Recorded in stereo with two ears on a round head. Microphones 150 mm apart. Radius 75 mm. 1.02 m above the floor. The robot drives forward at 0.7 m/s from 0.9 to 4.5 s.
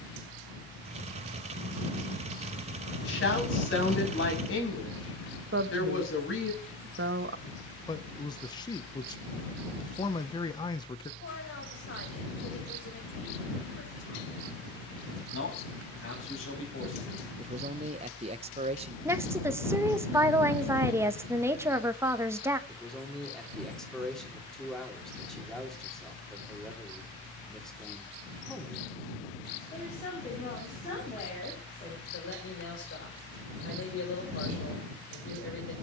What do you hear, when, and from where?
3.0 s a woman speaking: 75° left (ahead or behind), 6 m; by 6.5 s 85° left, 6 m
5.5 s a woman speaking: 70° right (ahead or behind), 1.1 m
7.5 s a man speaking: 25° left (ahead or behind), 0.8 m
11.2 s a woman speaking: 80° left, 5 m
15.3 s a man speaking: 85° left, 6.5 m
17.4 s a man speaking: 35° right (ahead or behind), 0.7 m
19.1 s a woman speaking: 15° right (ahead or behind), 1.1 m
22.7 s a man speaking: 5° left (ahead or behind), 3 m
29.7 s a woman speaking: 45° left (ahead or behind), 7.5 m
32.1 s a man speaking: 80° left, 4.5 m